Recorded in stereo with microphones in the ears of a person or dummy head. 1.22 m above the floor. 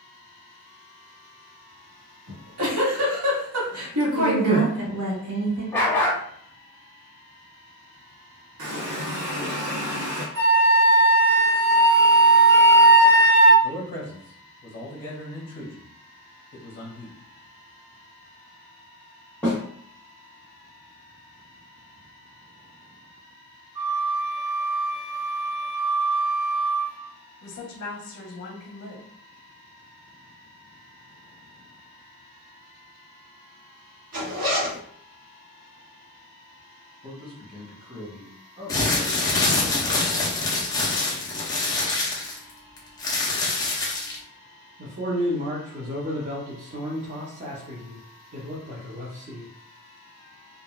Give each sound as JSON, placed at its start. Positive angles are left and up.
{"t": 2.3, "sound": "a giggle", "side_deg": -75, "distance_m": 1.1}
{"t": 4.1, "sound": "a woman speaking", "side_deg": -70, "distance_m": 1.6}
{"t": 5.7, "sound": "a dog barking", "side_deg": 15, "distance_m": 0.7}
{"t": 8.6, "sound": "a running tap", "side_deg": -80, "distance_m": 1.2}
{"t": 10.3, "sound": "a flute", "side_deg": -60, "distance_m": 1.6}
{"t": 13.6, "sound": "a man speaking", "side_deg": 35, "distance_m": 1.5}
{"t": 19.4, "sound": "a snare drum", "side_deg": 10, "distance_m": 1.1}
{"t": 23.8, "sound": "a flute", "side_deg": -10, "distance_m": 1.4}
{"t": 27.4, "sound": "a woman speaking", "side_deg": 55, "distance_m": 1.0}
{"t": 34.1, "sound": "a zipper", "side_deg": -50, "distance_m": 1.8}
{"t": 37.0, "sound": "a man speaking", "side_deg": -25, "distance_m": 1.1}
{"t": 38.7, "sound": "crumpling", "side_deg": 15, "distance_m": 0.6}
{"t": 44.8, "sound": "a man speaking", "side_deg": -35, "distance_m": 0.7}